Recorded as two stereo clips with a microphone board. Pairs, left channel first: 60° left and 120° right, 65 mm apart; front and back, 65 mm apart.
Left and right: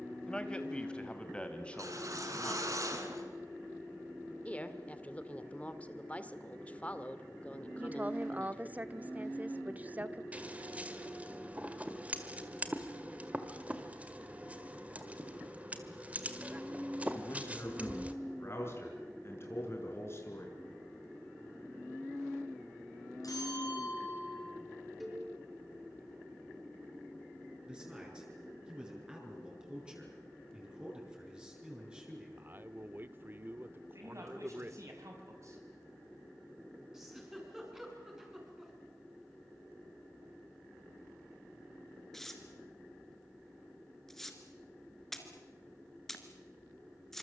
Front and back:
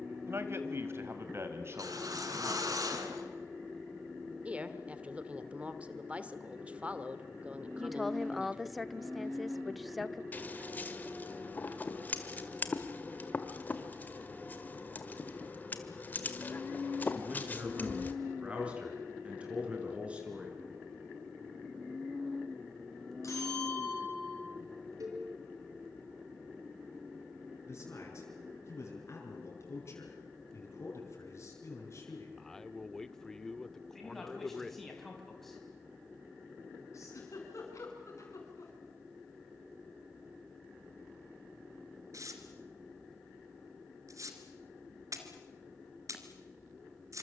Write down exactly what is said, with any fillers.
Can I get leave to have a bed and shelter? Here, after looking at the marks of the bicycle which followed, going to come. You told him all the circumstances which so could. He went to her room, roused her, and told her the whole story. Besides, he was an admirable poacher and quoted for his skill in shooting. I will wait for you at the corner of the bridge. Do you not wish to see account books?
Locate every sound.
0.3 s a man speaking: 135° left, 2.5 m; by 2.7 s 130° left, 4 m
1.7 s a whoosh: 155° right, 3 m
4.5 s a woman speaking: 120° left, 1.6 m
7.8 s a woman speaking: 90° right, 0.7 m
10.3 s scissors: 55° right, 1.7 m
17.1 s a man speaking: 110° left, 7 m
23.2 s a bell: 40° left, 6 m
25.0 s a cowbell: 150° left, 4.5 m
27.7 s a man speaking: 45° right, 7 m
32.4 s a man speaking: 80° right, 0.9 m
34.0 s a man speaking: 85° right, 4 m
36.9 s a giggle: 40° right, 6.5 m
42.1 s tearing paper: 145° left, 2.5 m